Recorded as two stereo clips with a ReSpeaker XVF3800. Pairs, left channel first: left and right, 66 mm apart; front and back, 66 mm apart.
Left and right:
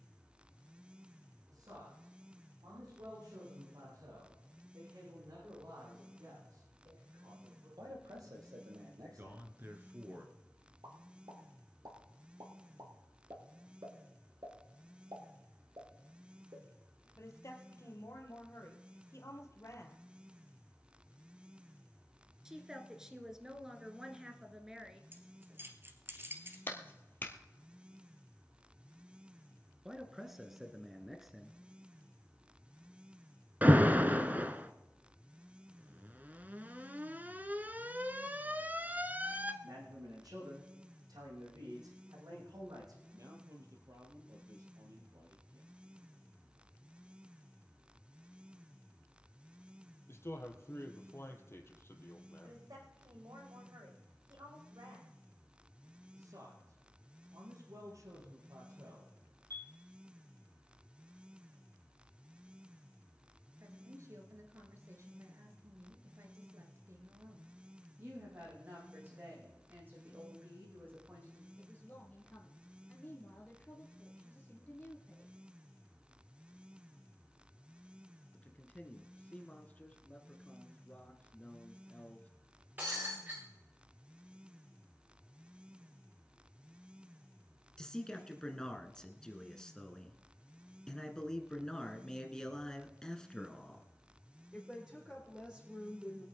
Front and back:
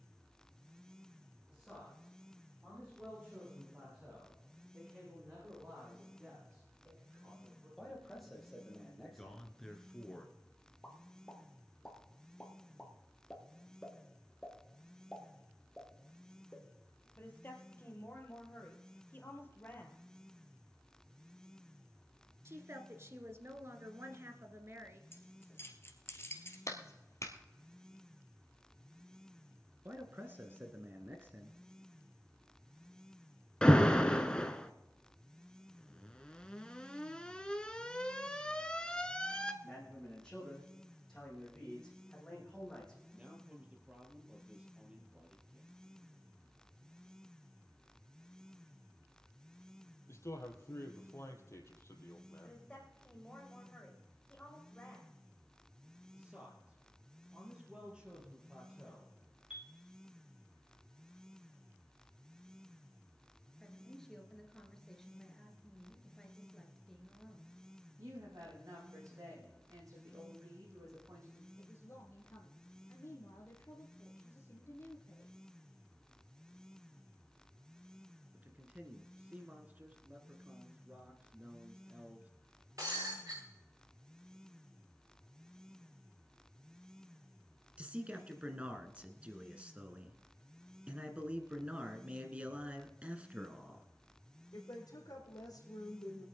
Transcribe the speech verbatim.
Besides, on this well-chosen plateau, a king will never lie with guests if caught in Quite crooked. oppressive, said the man next to him. God therefore But his steps became more and more hurried. He almost ran. She felt that she was no longer one half of a Mary. Quite oppressive, said the man next to him. Men, women, and children, telling their beads, had lain whole nights. Now comes the problem of this haughty white king. We still have three of the flank cages, said the old man. But his steps became more and more hurried. He almost ran. Besides, on this well-chosen plateau. Presently, she opened the conversation by asking me if I disliked being alone. You have had enough for today, answered the old bee who was appointed to... It was long in coming, and meanwhile their troubled fortunes assumed a new phase. To continue, sea monsters, leprechauns, rocks, gnomes, elves... To seek after Bernard, said Julius slowly. And I believe Bernard may be alive after all. If they took up less room than the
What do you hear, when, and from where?
1.5 s a man speaking: 100° right, 6.5 m; by 7.7 s 130° right, 12 m
7.8 s a man speaking: 90° right, 3.5 m
9.2 s a man speaking: 80° right, 1.9 m
10.8 s a pop: 85° right, 3 m
17.2 s a woman speaking: 55° left, 3 m
22.4 s a woman speaking: 165° right, 1.5 m
25.1 s keys jangling: 45° right, 2.0 m
26.7 s a clap: 35° left, 2 m
29.9 s a man speaking: 175° right, 1.2 m
33.6 s an alarm: 60° right, 0.9 m
39.6 s a man speaking: 85° right, 5 m
43.1 s a man speaking: 110° right, 2.5 m
50.1 s a man speaking: 45° left, 3 m
52.4 s a woman speaking: 75° right, 5 m
56.1 s a man speaking: 105° right, 3.5 m
59.5 s a chime: 110° right, 4.5 m
63.6 s a woman speaking: 80° right, 2.5 m
68.0 s a woman speaking: 150° right, 6.5 m
71.6 s a woman speaking: 30° left, 2.5 m
78.3 s a man speaking: 135° left, 1.4 m
82.8 s breaking glass: 150° right, 7 m
87.8 s a man speaking: 150° left, 1.4 m
94.5 s a woman speaking: 5° right, 4 m